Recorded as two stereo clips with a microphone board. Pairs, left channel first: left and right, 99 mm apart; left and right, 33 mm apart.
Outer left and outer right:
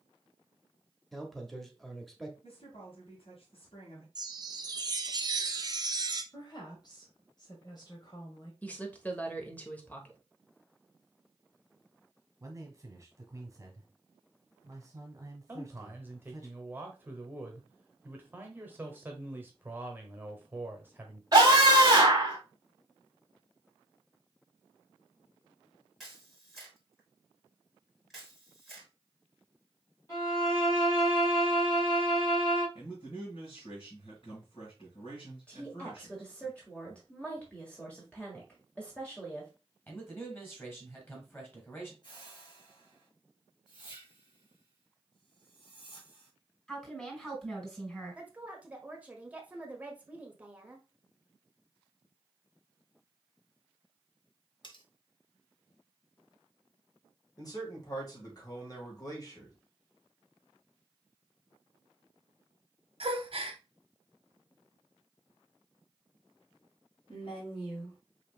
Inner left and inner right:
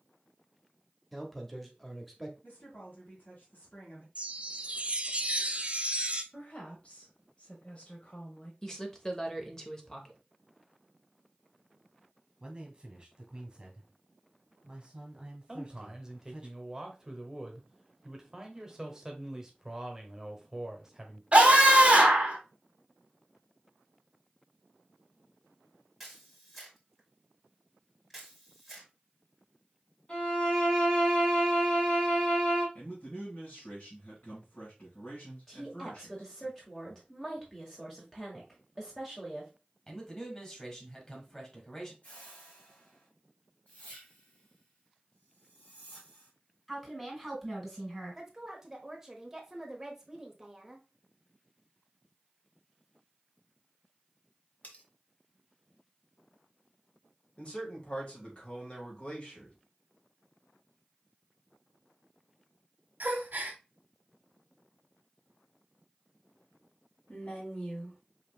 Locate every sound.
1.1 s a man speaking: 5° left (ahead or behind), 1.1 m
2.4 s a woman speaking: 65° left (ahead or behind), 2 m
4.2 s a chime: 40° right (ahead or behind), 0.6 m
6.3 s a woman speaking: 45° left (ahead or behind), 1.1 m
8.6 s a woman speaking: 15° left (ahead or behind), 0.8 m
12.4 s a man speaking: 30° right (ahead or behind), 1.2 m
15.5 s a man speaking: 20° right (ahead or behind), 1.2 m
21.3 s a scream: 35° right (ahead or behind), 1.6 m
26.0 s a camera shutter: centre (ahead or behind), 2 m
30.1 s a violin: 40° left (ahead or behind), 2.5 m
32.8 s a man speaking: 65° left (ahead or behind), 3 m
35.5 s a woman speaking: 15° left (ahead or behind), 1.3 m
39.9 s a man speaking: 25° left (ahead or behind), 2 m
42.0 s a whoosh: 45° left (ahead or behind), 2.0 m
46.7 s a woman speaking: 5° left (ahead or behind), 2.5 m
48.1 s a woman speaking: 15° right (ahead or behind), 1.1 m
54.6 s cutlery clinking: 55° left (ahead or behind), 0.9 m
57.4 s a man speaking: 40° left (ahead or behind), 1.7 m
63.0 s a gasp: 65° right (ahead or behind), 0.8 m
67.1 s a woman speaking: 60° left (ahead or behind), 2.5 m